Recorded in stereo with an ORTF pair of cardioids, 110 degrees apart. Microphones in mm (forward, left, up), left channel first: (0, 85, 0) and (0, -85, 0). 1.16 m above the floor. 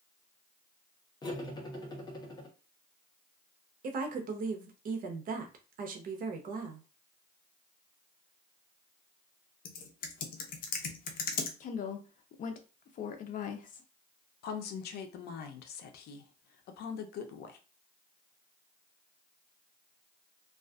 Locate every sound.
1.2 s cutlery clinking: 25° left, 0.9 m
3.8 s a woman speaking: 55° right, 0.8 m
9.7 s typing on a keyboard: 60° left, 0.6 m
11.6 s a woman speaking: 50° left, 0.7 m
14.4 s a woman speaking: 70° left, 0.6 m